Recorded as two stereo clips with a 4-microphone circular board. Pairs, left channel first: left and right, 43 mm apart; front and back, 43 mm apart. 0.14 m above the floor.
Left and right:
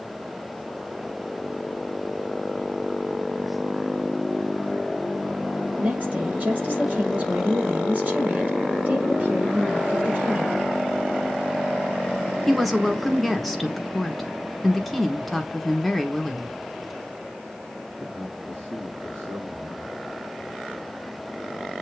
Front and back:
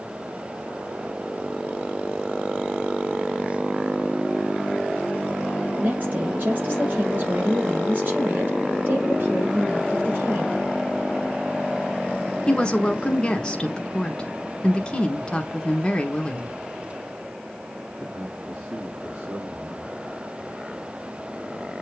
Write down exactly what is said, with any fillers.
Next day, just as the king was riding away in his chariot, David appeared and knocked at the king. He was a welcome guest at the court, and the king talked with him very willingly.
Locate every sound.
5.8 s a woman speaking: 135° right, 5 m
12.5 s a woman speaking: 5° left, 1.0 m
18.0 s a man speaking: 120° right, 4 m